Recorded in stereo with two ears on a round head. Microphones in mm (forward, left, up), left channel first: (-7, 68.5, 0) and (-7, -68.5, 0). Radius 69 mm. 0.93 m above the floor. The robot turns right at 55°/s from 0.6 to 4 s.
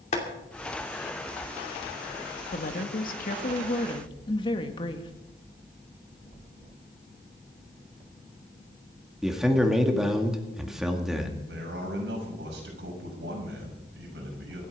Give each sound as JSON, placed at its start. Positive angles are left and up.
{"t": 0.1, "sound": "boiling", "side_deg": 45, "distance_m": 2.5}
{"t": 2.5, "sound": "a woman speaking", "azimuth_deg": 60, "distance_m": 1.6}
{"t": 9.2, "sound": "a man speaking", "side_deg": -5, "distance_m": 2.0}
{"t": 11.5, "sound": "a man speaking", "side_deg": -80, "distance_m": 6.0}